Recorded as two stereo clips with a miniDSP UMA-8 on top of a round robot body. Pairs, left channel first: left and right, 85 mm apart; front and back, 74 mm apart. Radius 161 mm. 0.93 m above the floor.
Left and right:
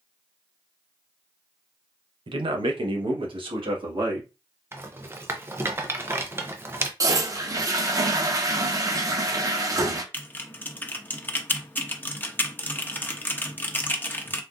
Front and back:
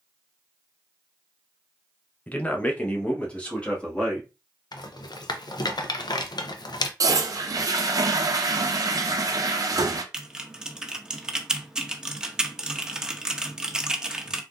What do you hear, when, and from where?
2.3 s a man speaking: 70° right, 0.6 m; by 4.3 s 75° right, 1.8 m
4.7 s a rattle: 25° right, 0.5 m
7.0 s a toilet flushing: 140° right, 0.6 m
10.1 s typing on a keyboard: 115° left, 0.8 m